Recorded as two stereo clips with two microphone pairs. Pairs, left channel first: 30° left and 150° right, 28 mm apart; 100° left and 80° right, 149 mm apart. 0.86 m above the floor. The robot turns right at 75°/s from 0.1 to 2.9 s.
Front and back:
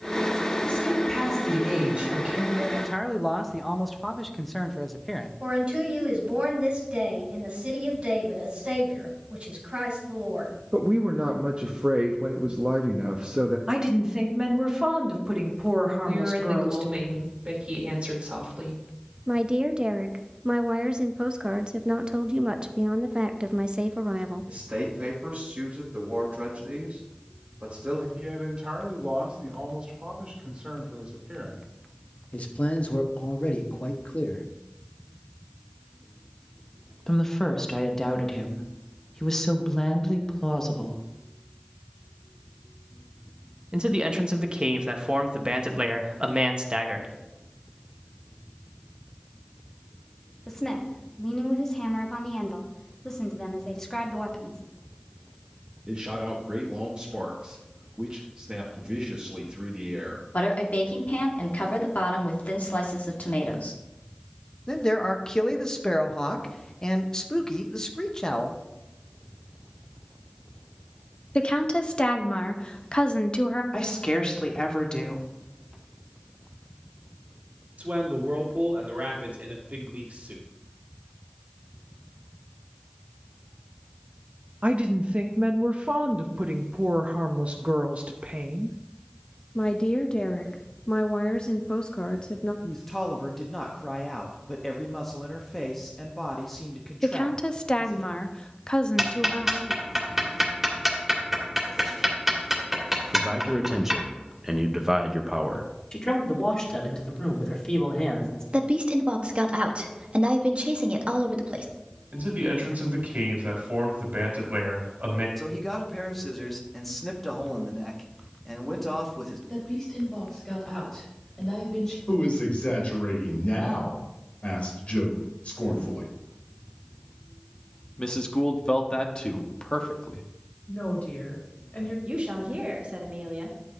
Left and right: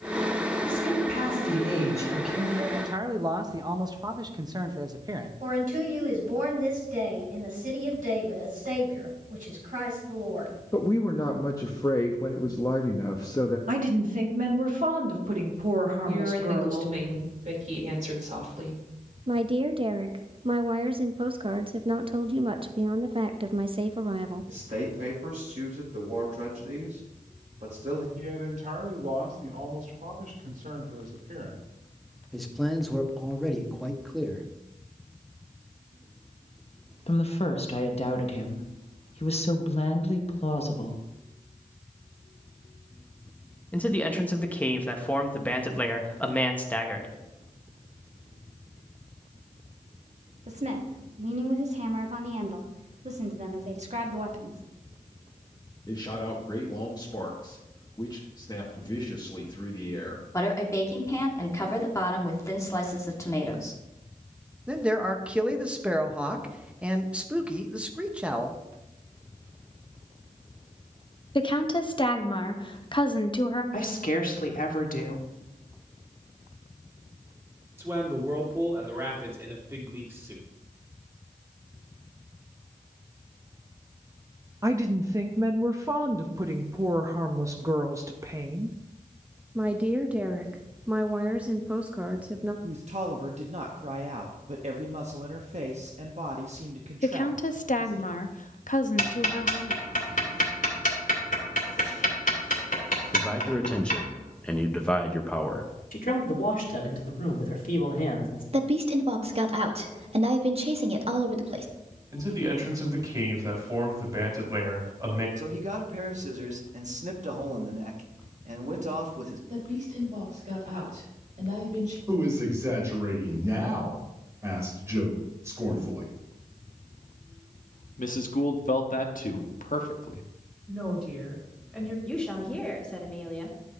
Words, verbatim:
Soon past the age of beginning to entirely lost the almost foppish concern for his appearance. For unto you is born this day in the city of David a Savior, which is Christ the Lord. But we were not much afraid when it was light enough, so that I didn't think men were fond of putting poor harmless girls. We were in the gloaming, Becky answered softly. My dear Derek, my wires and postcards have not told you much beyond the fact of my safe arrival. The state papers suited the war tragedies, but still he had entirely lost the almost foppish concern for his appearance. His plans were already quite clear. From the first I had doubted him. He was so blandly plausible. Into the entrance of the cave that formed the bandit lair, a man staggered. The smith, leaning with his hammer upon the anvil, listened to them as they described the weapons. They shot out great long sparks, which snapped viciously through the air. Butter a baking pan and cover the bottom with thin slices of tomatoes. Then there are Killy the sparrowhawk and Spooky the screech owl. The Countess Dagmar, cousin to her... I scarcely ever do. Swam the whirlpool and the rapids in a fig leaf soup. I didn't think men were fond of putting poor harmless girls to pain. My dear Derek, my wires and postcards have not... Miss Tolliver did not cry out, but every muscle in her face and body seemed to contract. The Countess Dagmar, cousin to her... Divide your attention, and you divide your power. She dragged the wash tub into the room with her feeble hands. That beast in the box got out, and I have been chasing it all over the place. Into the entrance of the cave that formed the bandit lair, a man... So he got a pair of scissors and snipped a hole in the neck, and went off with his... That beast in the box got out, and I have been... Who is exaggerating now? Asked Joe scornfully. Missus Gould felt that too, perfectly. No, dear. And you shall hear, said Amelia.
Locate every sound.
0.7 s a woman speaking: 70° left, 5 m; by 2.4 s 155° right, 5 m
2.5 s a man speaking: 90° right, 0.8 m; by 5.3 s 60° right, 0.8 m
5.4 s a woman speaking: 100° right, 5 m
10.7 s a woman speaking: 165° left, 0.8 m
13.7 s a woman speaking: 90° right, 1.8 m
16.0 s a woman speaking: 110° right, 3 m
19.3 s a woman speaking: 115° right, 0.5 m
24.5 s a man speaking: 110° right, 4.5 m
28.2 s a man speaking: 100° right, 2.5 m
32.3 s a man speaking: 15° left, 1.1 m
37.1 s a woman speaking: 95° left, 1.0 m
43.7 s a man speaking: straight behind, 1.0 m
50.5 s a woman speaking: 45° right, 1.5 m
55.9 s a man speaking: 155° left, 1.5 m
60.3 s a woman speaking: 35° left, 1.7 m
64.7 s a man speaking: 5° right, 0.8 m
71.3 s a woman speaking: 60° left, 0.9 m
73.7 s a woman speaking: 85° left, 1.5 m
77.8 s a man speaking: 150° right, 2.5 m
84.6 s a woman speaking: 140° right, 0.6 m
89.5 s a woman speaking: 5° right, 0.6 m
92.6 s a man speaking: 50° right, 0.9 m
97.0 s a woman speaking: 85° left, 0.7 m
99.0 s ticking: 130° left, 2 m
103.1 s a man speaking: 170° left, 0.7 m
105.9 s a man speaking: 90° left, 2 m
108.5 s a woman speaking: 120° right, 1.1 m
112.1 s a man speaking: 140° right, 3.5 m
115.4 s a man speaking: 55° right, 1.5 m
119.5 s a woman speaking: 45° right, 5 m
122.1 s a man speaking: 5° right, 3 m
128.0 s a man speaking: 85° left, 1.1 m
130.7 s a woman speaking: 10° left, 4.5 m
132.1 s a woman speaking: 175° right, 1.6 m